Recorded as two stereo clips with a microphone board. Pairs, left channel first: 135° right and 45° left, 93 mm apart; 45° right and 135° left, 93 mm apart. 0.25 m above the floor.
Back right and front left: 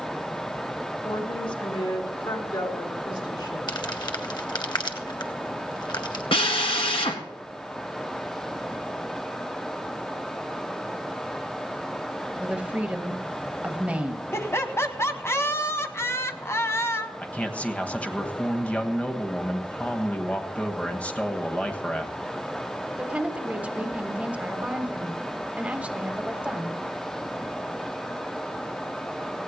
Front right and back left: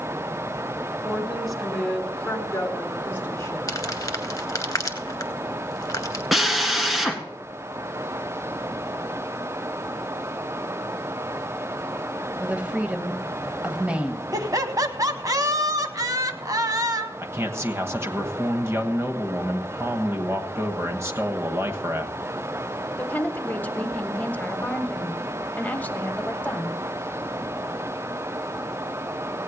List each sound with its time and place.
1.0 s a woman speaking: 145° right, 2.5 m; by 3.6 s 105° right, 3.5 m
3.7 s crumpling: 100° right, 1.6 m
6.3 s a drill: 140° right, 1.8 m
12.4 s a woman speaking: 90° left, 1.1 m
14.3 s laughter: 170° left, 1.5 m
17.2 s a man speaking: 160° left, 1.3 m
23.0 s a woman speaking: 5° right, 1.2 m